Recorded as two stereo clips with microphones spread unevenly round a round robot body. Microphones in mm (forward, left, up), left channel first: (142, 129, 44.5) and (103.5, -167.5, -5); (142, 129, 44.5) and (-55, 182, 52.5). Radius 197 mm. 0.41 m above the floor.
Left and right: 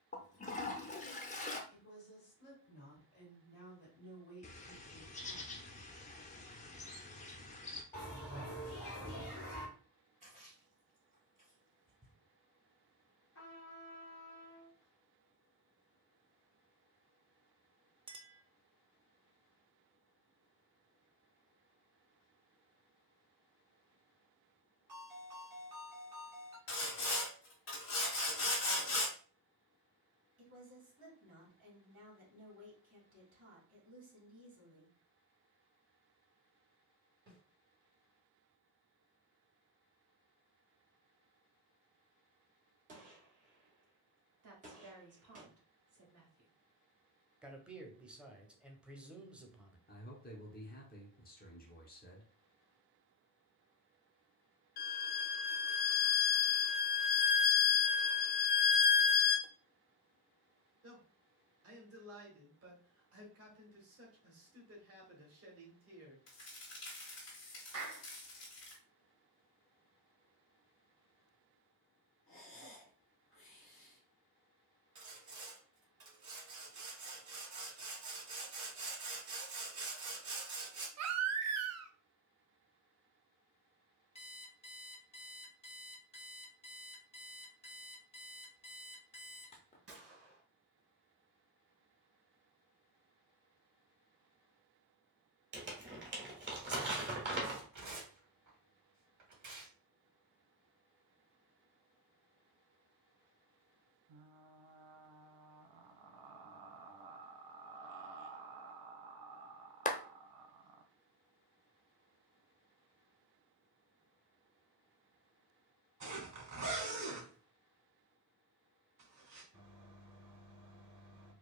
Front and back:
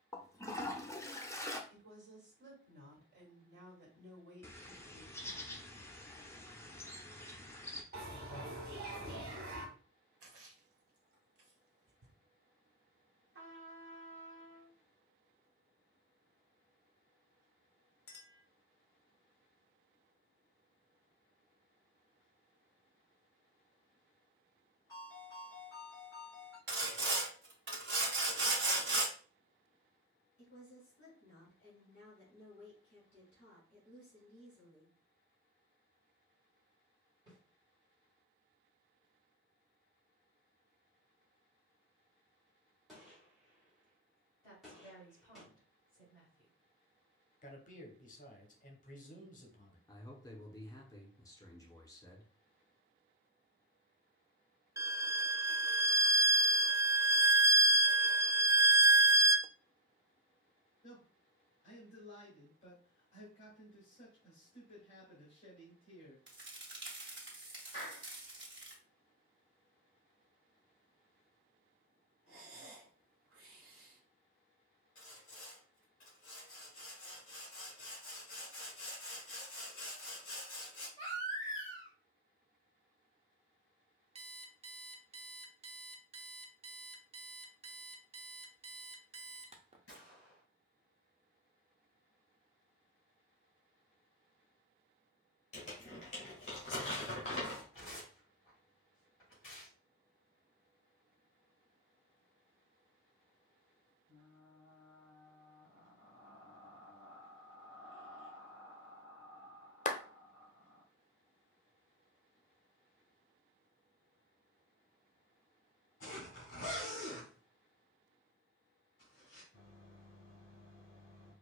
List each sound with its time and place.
0.1 s a toilet flushing: 30° left, 0.7 m
1.7 s a woman speaking: 150° left, 1.9 m
4.4 s a bird: 35° left, 0.7 m
7.9 s a bell: 145° left, 2 m
10.2 s a splash: 170° right, 0.5 m
13.3 s a trumpet: 145° left, 1.7 m
18.1 s a clink: 35° right, 0.6 m
24.9 s a ringtone: 95° right, 1.9 m
26.7 s sawing: 145° left, 1.6 m
30.4 s a woman speaking: 65° right, 2.5 m
37.3 s a snare drum: 130° right, 2.0 m
42.9 s a gunshot: 105° right, 1.2 m
44.4 s a woman speaking: 90° right, 2.0 m
47.4 s a man speaking: 25° right, 0.9 m
49.9 s a man speaking: 35° left, 1.4 m
54.8 s a violin: 85° left, 0.5 m
60.8 s a man speaking: 70° right, 1.5 m
66.3 s a crack: 145° left, 1.8 m
67.7 s a clap: 130° right, 1.2 m
72.3 s breathing: 160° left, 1.1 m
75.0 s sawing: 80° right, 1.8 m
81.0 s a baby crying: 80° right, 0.6 m
84.2 s an alarm clock: 150° left, 0.6 m
89.9 s a gunshot: 60° right, 3 m
95.5 s crumpling: 65° right, 1.4 m
97.7 s tearing paper: 100° right, 2.5 m
104.1 s frying: 110° right, 0.6 m
109.8 s a clap: 15° left, 0.7 m
116.0 s a zipper: 75° right, 2.5 m
119.5 s a microwave: 80° right, 1.9 m